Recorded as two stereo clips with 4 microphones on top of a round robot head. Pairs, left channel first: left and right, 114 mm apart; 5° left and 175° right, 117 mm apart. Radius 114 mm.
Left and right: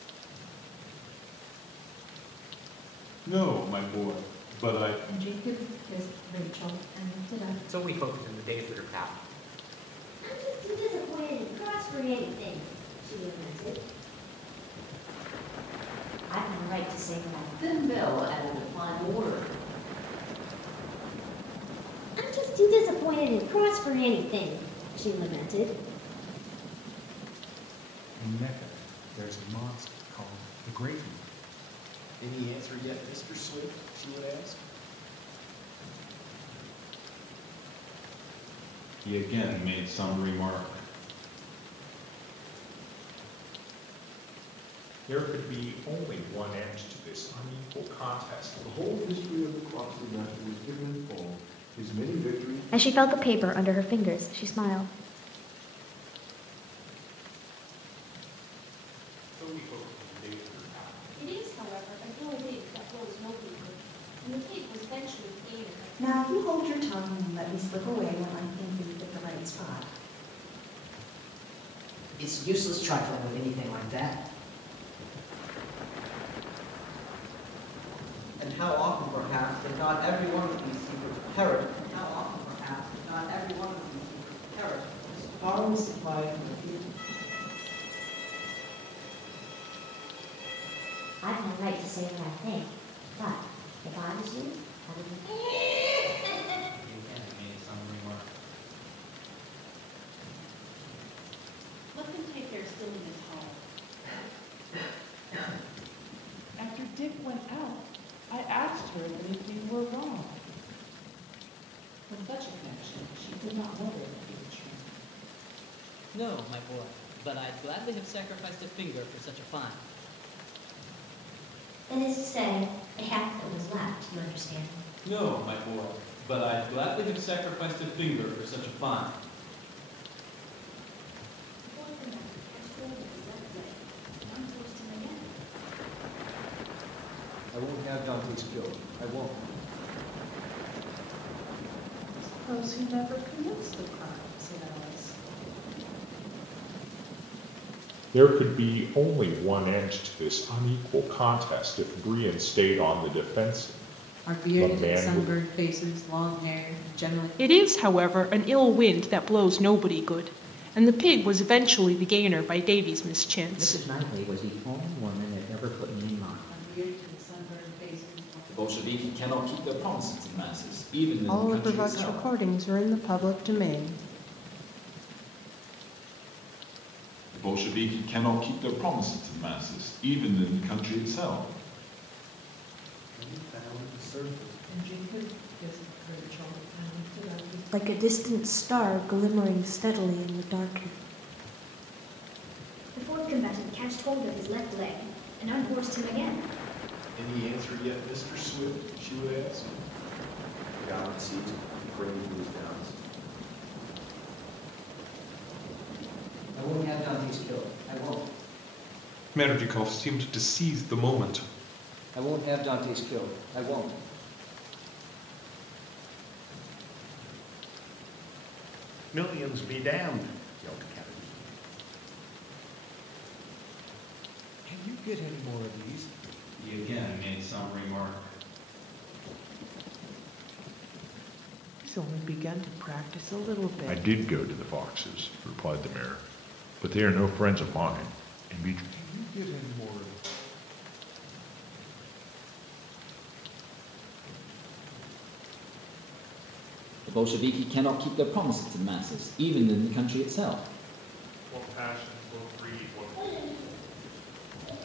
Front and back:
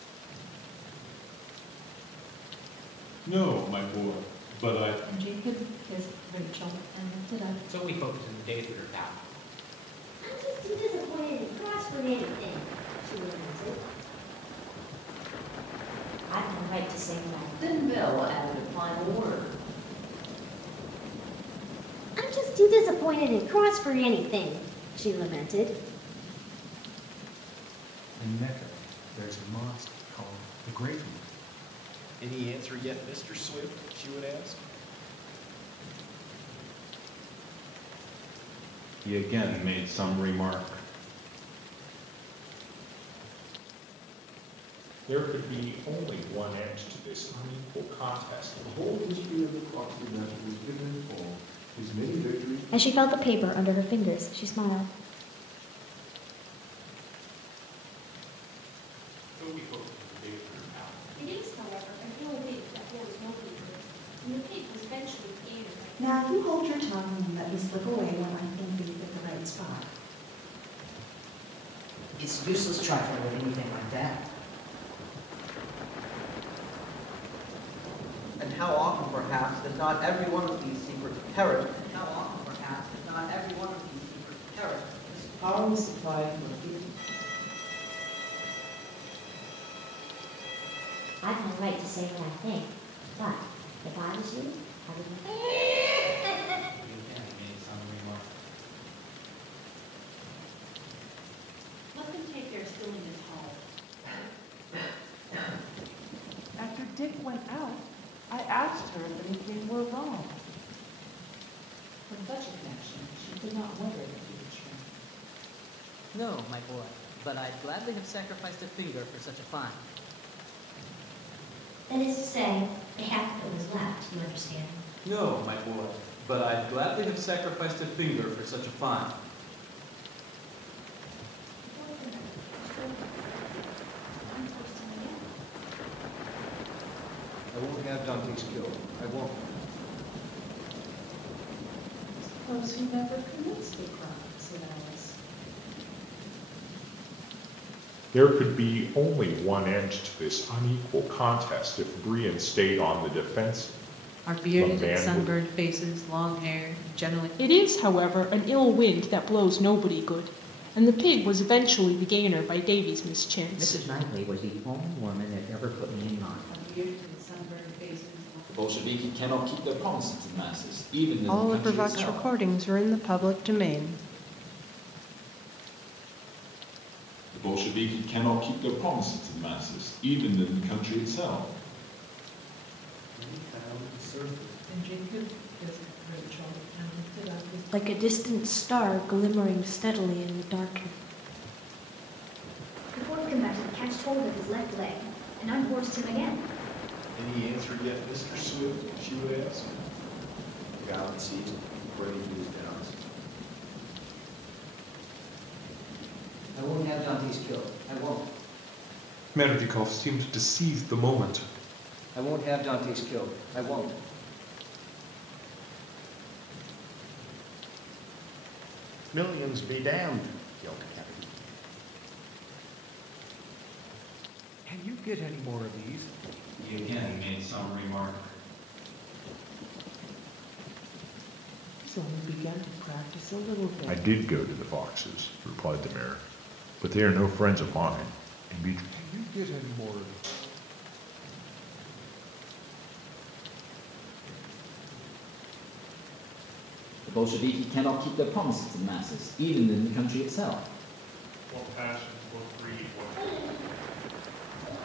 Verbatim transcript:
No, my boy, but I... And Jacob kissed Rachel and lifted up... So we focus on the days that are past. I'm just too disappointed and cross for anything, she lamented. I've no right to say what I... Then Belle added a final word. I'm just too disappointed and cross for anything, she lamented. In Mecca, there's a mosque called the Great One. Any answer yet, Mister Swift? She would ask. He again made some remark. There could be only one end to this unequal contest. The whole history of the proxy match was given in full. His many victories. As she felt the paper under her fingers, she smiled. It is, however, an ill wind that blows no paper, and the pig was eventually gained. Now, if you hold your tongue and let me slip away when I think that you've hit the right spot. It's useless trifling with anything like that. And how often, perhaps, does not every one of these secrets perish? And how often, perhaps, does not every one of these secrets perish? This power was supplied from a hidden... I've no right to say what I think, but if I was you, I would... He again made some remark. Let them take their silliness home. After Dick went out, I asked her if anything were wrong. From such a connection, she could not wonder that he would shrink. No, my boy, but I'd gladly have sacrificed a finger for such a find. That is to say, the half that was left, you understand. No, my boy, but I'd gladly have sacrificed a finger for such a find. Before the night, our story was let live, and I'm posting again. I won't have Dante's killed. I won't. Suppose he never commits the crime, said Alice. There could be only one end to this unequal contest if Brienne stayed on the defensive. Our bearded and sunburned would... faces, long hair, and generally... It is, however, an ill wind that blows nobody good, and the pig was eventually the gainer by Davy's mischance. Missus Knightley was the only woman that ever put me in mind. Our bearded and sunburned faces... The Bolsheviki cannot keep their promises to the masses, even in All the country itself. All of Vervach's recordings are in the public domain. The Bolsheviki cannot keep their promises to the masses, even in the country itself. Penny found the surface. And Jacob kissed Rachel and lifted up his... Like a distant star glimmering steadily in the darkness. The fourth combatant catched hold of his left leg and unhorsed him again. Any answer yet, Mister Swift? She would ask. The gallant ceased, prey to his doubts. I won't have Dante's killed. I won't. Merdyakov seemed to seize the moment. I won't have Dante's killed. I won't. Millions be damned, yelled Kennedy. Can you get any more of these? He again made some remark. He's only begun to practice a little bit. I did go to the Foxes, replied the mayor, but they are no friends of mine. And be Can you get any more of these? The Bolsheviki cannot keep their promises to the masses, even in the country itself. What passions, what greed, what...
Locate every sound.
3.3 s a man speaking: 35° left, 1.0 m
5.0 s a woman speaking: 145° left, 1.6 m
7.7 s a man speaking: 25° right, 1.1 m
10.2 s a woman speaking: 130° right, 3.5 m
16.3 s a woman speaking: 165° right, 1.8 m
17.6 s a woman speaking: 170° right, 2 m
22.2 s a woman speaking: 90° left, 1.0 m
28.2 s a man speaking: 50° left, 1.0 m
32.2 s a man speaking: 110° left, 1.0 m
39.0 s a man speaking: 115° left, 0.9 m
45.1 s a man speaking: 175° left, 1.0 m
48.6 s a man speaking: 165° right, 2.5 m
52.7 s a woman speaking: 15° left, 0.6 m
59.4 s a man speaking: 165° right, 2.5 m
61.2 s a woman speaking: 150° right, 2.5 m
66.0 s a woman speaking: straight behind, 2 m
72.2 s a man speaking: 155° right, 3.5 m
78.4 s a man speaking: 70° left, 1.5 m
81.7 s a man speaking: 155° right, 3 m
85.4 s a woman speaking: 135° right, 2.5 m
87.0 s a violin: 125° right, 3.5 m
91.2 s a woman speaking: 160° right, 1.0 m
95.2 s laughter: 110° left, 1.3 m
96.8 s a man speaking: 160° right, 3.5 m
101.9 s a woman speaking: 135° right, 2.0 m
104.0 s a cough: 120° right, 2.5 m
106.6 s a woman speaking: 70° left, 1.0 m
112.1 s a woman speaking: 110° right, 1.9 m
116.1 s a man speaking: 70° left, 0.8 m
121.9 s a woman speaking: 165° right, 3 m
125.0 s a man speaking: 125° left, 1.3 m
131.6 s a woman speaking: 160° right, 3.5 m
137.5 s a man speaking: 70° right, 1.1 m
142.2 s a woman speaking: 10° right, 1.5 m
148.1 s a man speaking: 85° right, 0.5 m
154.3 s a woman speaking: 105° left, 1.1 m
157.4 s a woman speaking: 10° right, 0.5 m
163.6 s a man speaking: 110° right, 0.7 m
166.5 s a woman speaking: 150° right, 2.5 m
168.5 s a man speaking: 150° left, 1.5 m
171.3 s a woman speaking: 90° left, 0.5 m
177.3 s a man speaking: 15° left, 1.6 m
183.2 s a man speaking: 175° right, 1.8 m
184.7 s a woman speaking: 150° right, 1.5 m
187.7 s a woman speaking: 65° right, 0.8 m
193.0 s a woman speaking: 100° right, 1.3 m
197.2 s a man speaking: 165° right, 3 m
200.7 s a man speaking: 160° right, 1.5 m
206.6 s a man speaking: 165° right, 3 m
209.3 s a man speaking: 175° left, 0.9 m
212.2 s a man speaking: 75° right, 1.0 m
219.1 s a man speaking: 155° left, 0.8 m
224.7 s a man speaking: 80° left, 0.7 m
226.6 s a man speaking: 125° right, 3 m
231.8 s a woman speaking: 15° right, 0.7 m
233.9 s a man speaking: 155° right, 0.6 m
238.9 s a man speaking: 135° left, 0.7 m
240.2 s a snare drum: 170° right, 2.5 m
247.1 s a man speaking: 55° right, 0.6 m
251.5 s a man speaking: 140° right, 3 m
253.2 s a child speaking: 125° right, 1.9 m